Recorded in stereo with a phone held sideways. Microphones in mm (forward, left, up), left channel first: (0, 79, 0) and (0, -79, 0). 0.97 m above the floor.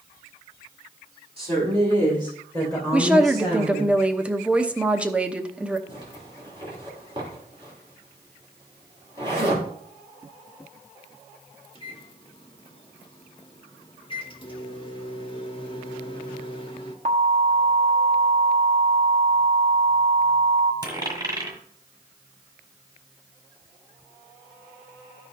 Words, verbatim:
Certain it is that the We shuddered to think of Millie with her voice modulated and her...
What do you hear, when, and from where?
1.4 s a woman speaking: 35° right (ahead or behind), 3 m; by 3.9 s 20° right (ahead or behind), 6 m
2.9 s a woman speaking: 5° right (ahead or behind), 0.8 m
5.9 s a zipper: 30° right (ahead or behind), 3.5 m
11.8 s a microwave: 30° left (ahead or behind), 1.1 m
17.1 s an alarm: 55° right (ahead or behind), 1.4 m
20.8 s a dropped coin: 25° right (ahead or behind), 1.7 m